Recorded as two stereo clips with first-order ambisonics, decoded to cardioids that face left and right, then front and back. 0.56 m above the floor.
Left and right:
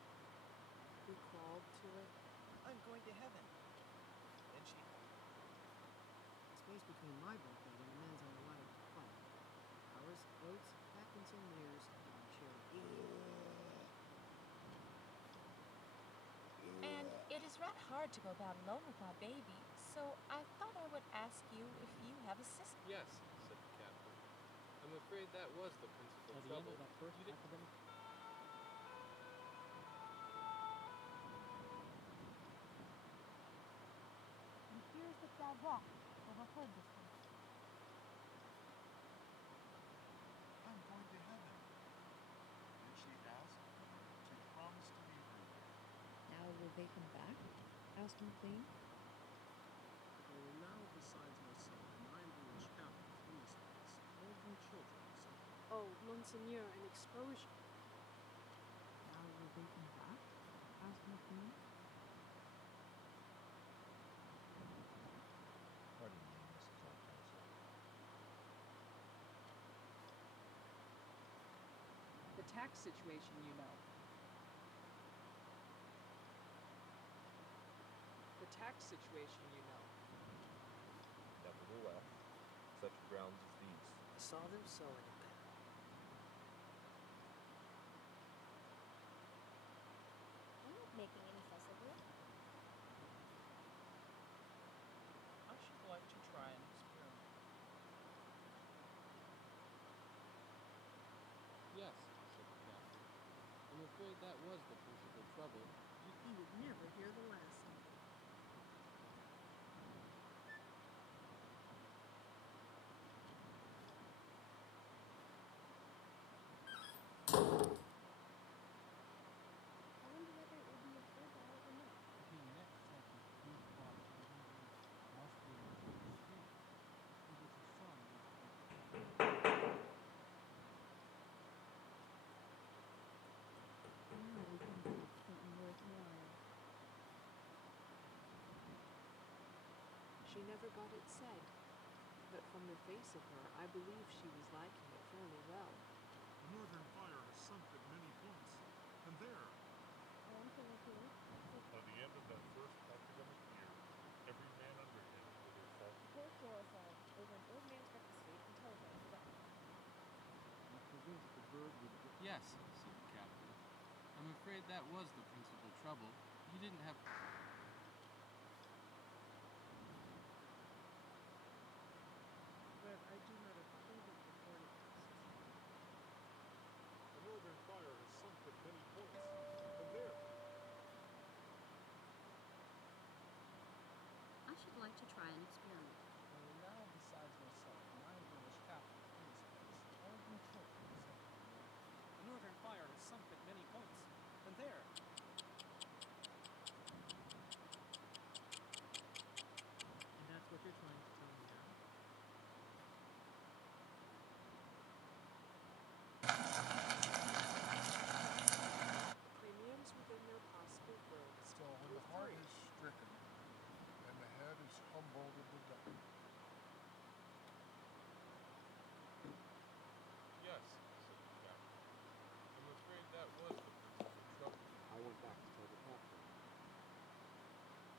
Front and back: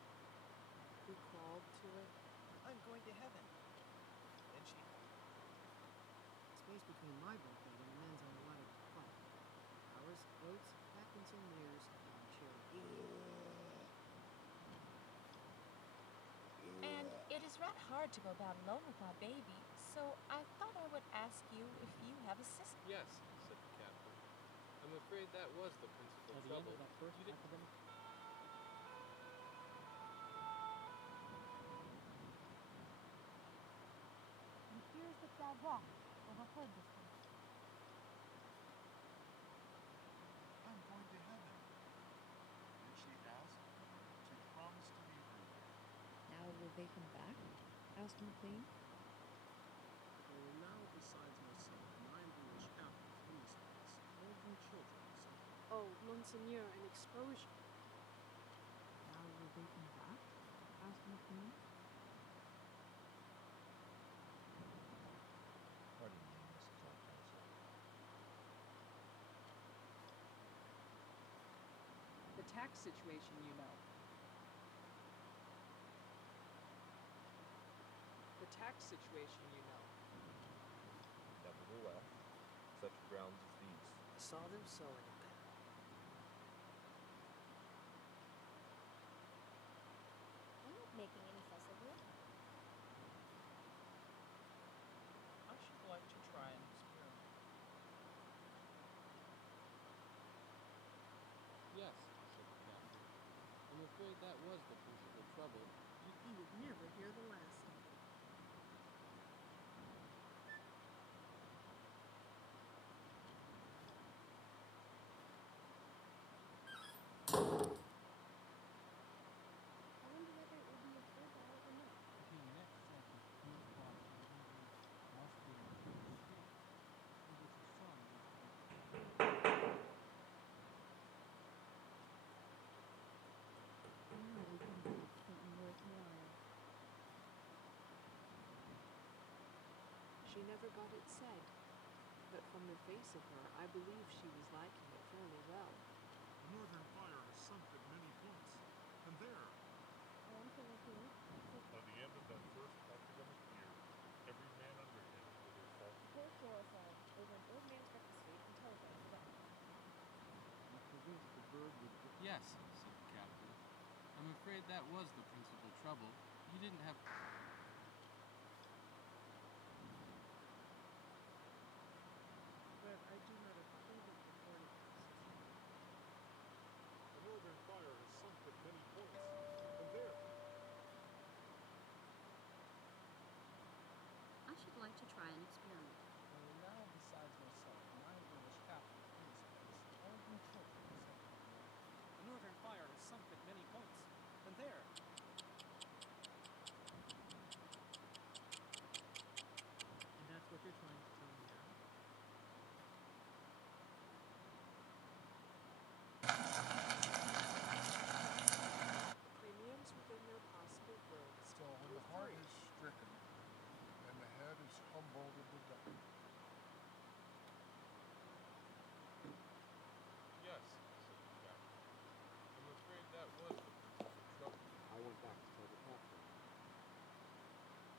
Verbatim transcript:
Who called to it? I'm going to heaven. Then she... The space between my birthday and the men's on the line was fun. Ours, Oates, Atkinson, Mears, and Cherry. And it is rather hard to go about alone with my baby, so I thought I would ask you if you have a sister. Yes, said the captain. I'm afraid that was the principal At trouble. The end of that first you academic... And here's the flag rock. Overheard this one. I'm going to heaven. Did she ask to promise to be rude? Now will they come back? Asked McLean. There were now, besides myself, nine English captains in this place, all from children, so... Oh, Monseigneur, an explosion. Now will they come back? Asked McLean. Pardon me, Missus Hortense. The tax situation, you know. The tax situation, you know. Nevertheless, such grounds as these. I saw them sewing it there. I'm not making any fuss of it. I should like to try an experiment. Yes, said the captain. I'm afraid that was the principal trouble. He would never hear the last of it. She never got it said, but from the face of her, I believe she was liking it fairly well. The northern fire has sunk at many points, and there... By the end of that first academic year, every man under him would have fought... Poor glorified over an old man's breakfast feed and telegraph for that. I presume the bird would... Yes, said the captain. I'm afraid that was the principal trouble. You didn't have... But I do not approve of the politics. The northern fire has sunk at many points, and there... I should like to try an experiment. There are now, besides myself, nine English captains in this place, all from children, so... The northern fire has sunk at many points, and there... And that's what you're trying to tell me now? Within their possible growth. So when the heart is stricken and the head is humbled in the dust. Yes, said the captain. I'm afraid that was the principal trouble. I went back to tell the captain.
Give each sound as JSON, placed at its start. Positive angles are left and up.
{"t": 1.1, "sound": "a woman speaking", "azimuth_deg": 75}
{"t": 2.6, "sound": "a man speaking", "azimuth_deg": -45}
{"t": 6.6, "sound": "a man speaking", "azimuth_deg": 145}
{"t": 12.7, "sound": "a scream", "azimuth_deg": 75}
{"t": 16.8, "sound": "a woman speaking", "azimuth_deg": 10}
{"t": 22.8, "sound": "a man speaking", "azimuth_deg": 10}
{"t": 26.3, "sound": "a man speaking", "azimuth_deg": 180}
{"t": 27.9, "sound": "a siren", "azimuth_deg": 140}
{"t": 34.7, "sound": "a woman speaking", "azimuth_deg": 130}
{"t": 40.6, "sound": "a man speaking", "azimuth_deg": 130}
{"t": 46.3, "sound": "a woman speaking", "azimuth_deg": 80}
{"t": 50.3, "sound": "a man speaking", "azimuth_deg": 170}
{"t": 55.7, "sound": "a woman speaking", "azimuth_deg": 165}
{"t": 59.0, "sound": "a woman speaking", "azimuth_deg": 60}
{"t": 66.0, "sound": "a man speaking", "azimuth_deg": 150}
{"t": 72.4, "sound": "a woman speaking", "azimuth_deg": -25}
{"t": 78.4, "sound": "a woman speaking", "azimuth_deg": -20}
{"t": 81.4, "sound": "a man speaking", "azimuth_deg": -125}
{"t": 84.1, "sound": "a man speaking", "azimuth_deg": 85}
{"t": 90.6, "sound": "a woman speaking", "azimuth_deg": 65}
{"t": 95.5, "sound": "a woman speaking", "azimuth_deg": -35}
{"t": 101.7, "sound": "a man speaking", "azimuth_deg": -165}
{"t": 106.2, "sound": "a woman speaking", "azimuth_deg": 100}
{"t": 110.5, "sound": "a flute", "azimuth_deg": 180}
{"t": 116.7, "sound": "a door slam", "azimuth_deg": 90}
{"t": 120.0, "sound": "a woman speaking", "azimuth_deg": 160}
{"t": 122.2, "sound": "a man speaking", "azimuth_deg": -5}
{"t": 128.7, "sound": "hammering", "azimuth_deg": 140}
{"t": 134.1, "sound": "a woman speaking", "azimuth_deg": 140}
{"t": 140.2, "sound": "a woman speaking", "azimuth_deg": 175}
{"t": 146.4, "sound": "a man speaking", "azimuth_deg": -150}
{"t": 150.3, "sound": "a woman speaking", "azimuth_deg": 100}
{"t": 151.7, "sound": "a man speaking", "azimuth_deg": -105}
{"t": 156.0, "sound": "a woman speaking", "azimuth_deg": 180}
{"t": 160.7, "sound": "a man speaking", "azimuth_deg": -155}
{"t": 162.2, "sound": "a man speaking", "azimuth_deg": 5}
{"t": 167.1, "sound": "a gunshot", "azimuth_deg": 50}
{"t": 172.8, "sound": "a woman speaking", "azimuth_deg": -160}
{"t": 177.1, "sound": "a man speaking", "azimuth_deg": 175}
{"t": 179.1, "sound": "a guitar", "azimuth_deg": -10}
{"t": 184.5, "sound": "a woman speaking", "azimuth_deg": 120}
{"t": 186.3, "sound": "a man speaking", "azimuth_deg": 10}
{"t": 192.2, "sound": "a man speaking", "azimuth_deg": 110}
{"t": 194.9, "sound": "ticking", "azimuth_deg": 100}
{"t": 198.5, "sound": "ticking", "azimuth_deg": 160}
{"t": 200.2, "sound": "a man speaking", "azimuth_deg": 95}
{"t": 206.2, "sound": "frying", "azimuth_deg": -140}
{"t": 209.2, "sound": "a woman speaking", "azimuth_deg": -85}
{"t": 211.6, "sound": "a man speaking", "azimuth_deg": 55}
{"t": 215.9, "sound": "a cupboard door", "azimuth_deg": 135}
{"t": 220.4, "sound": "a man speaking", "azimuth_deg": -80}
{"t": 223.5, "sound": "footsteps", "azimuth_deg": 160}
{"t": 224.9, "sound": "a man speaking", "azimuth_deg": -45}